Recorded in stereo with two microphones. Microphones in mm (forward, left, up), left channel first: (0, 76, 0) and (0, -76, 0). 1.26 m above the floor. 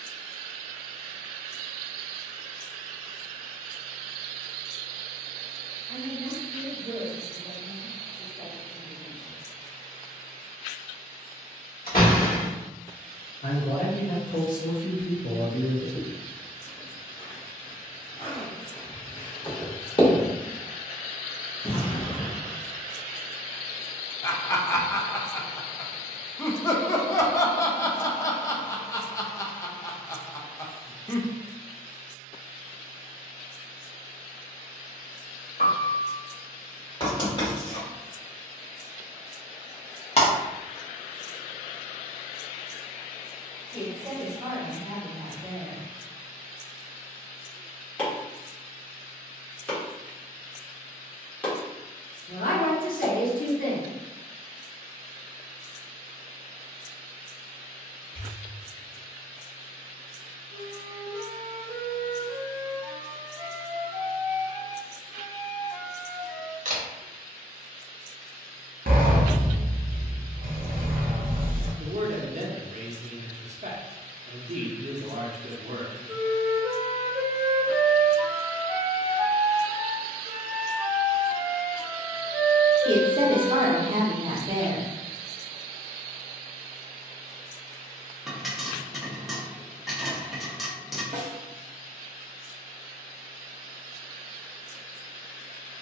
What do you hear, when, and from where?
5.9 s a woman speaking: 15° right (ahead or behind), 1.0 m
11.9 s a door slam: 70° left (ahead or behind), 0.9 m
13.4 s a man speaking: 60° left (ahead or behind), 0.9 m
15.9 s a zipper: 30° left (ahead or behind), 0.8 m
21.6 s an explosion: 35° left (ahead or behind), 0.7 m
24.2 s laughter: 20° left (ahead or behind), 0.5 m
35.6 s a piano: 60° left (ahead or behind), 0.7 m
37.0 s writing: 30° left (ahead or behind), 1.8 m
40.2 s breaking glass: 45° left (ahead or behind), 0.9 m
43.7 s a woman speaking: 20° right (ahead or behind), 1.5 m
48.0 s chopping: 10° left (ahead or behind), 1.4 m
52.3 s a woman speaking: 65° left (ahead or behind), 0.9 m
58.1 s a pop: 70° left (ahead or behind), 1.0 m
60.5 s a flute: 15° right (ahead or behind), 1.1 m
66.7 s a camera shutter: 55° right (ahead or behind), 0.8 m
68.9 s a sliding door: 70° right (ahead or behind), 0.6 m
71.8 s a man speaking: 50° right (ahead or behind), 0.6 m
76.1 s a flute: 15° right (ahead or behind), 0.7 m
82.8 s a woman speaking: 35° right (ahead or behind), 0.7 m
88.3 s a pop: centre (ahead or behind), 0.9 m
91.1 s a snare drum: 55° right (ahead or behind), 0.6 m